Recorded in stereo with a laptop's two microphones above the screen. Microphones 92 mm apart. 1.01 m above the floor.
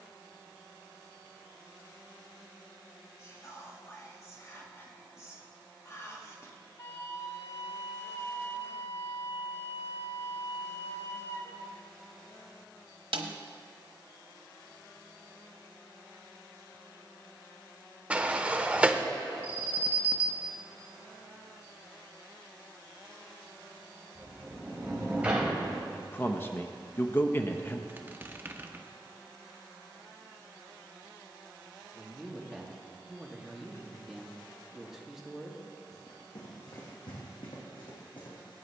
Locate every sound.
3.2 s whispering: 35° left (ahead or behind), 1.6 m
6.8 s a flute: 65° left (ahead or behind), 2.5 m
13.1 s a snare drum: 85° right, 1.0 m
18.1 s a sliding door: 15° right (ahead or behind), 0.7 m
19.4 s an alarm: 20° right (ahead or behind), 1.4 m
24.1 s a sliding door: 15° right (ahead or behind), 4 m
25.9 s a man speaking: 25° left (ahead or behind), 0.9 m
27.9 s a squeak: 25° right (ahead or behind), 1.0 m
31.9 s a man speaking: 5° right (ahead or behind), 2.5 m
35.9 s running footsteps: 55° left (ahead or behind), 4 m; by 38.5 s 75° left (ahead or behind), 4 m